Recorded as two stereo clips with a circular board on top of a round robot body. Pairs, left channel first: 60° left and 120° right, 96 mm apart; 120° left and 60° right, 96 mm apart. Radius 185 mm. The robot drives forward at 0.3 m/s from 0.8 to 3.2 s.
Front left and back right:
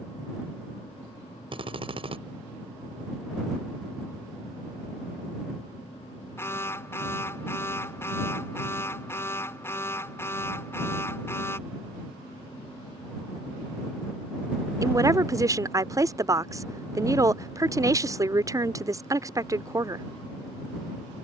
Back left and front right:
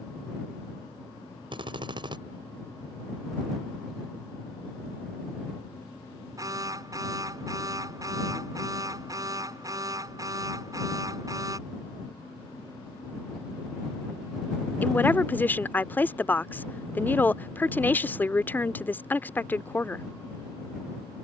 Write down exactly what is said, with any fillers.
In whatever position I placed the box, the needle pertinaciously returned to this unexpected quarter.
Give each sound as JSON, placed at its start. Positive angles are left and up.
{"t": 1.5, "sound": "a drill", "azimuth_deg": -95}
{"t": 6.4, "sound": "an alarm", "azimuth_deg": -5}
{"t": 14.8, "sound": "a woman speaking", "azimuth_deg": -170}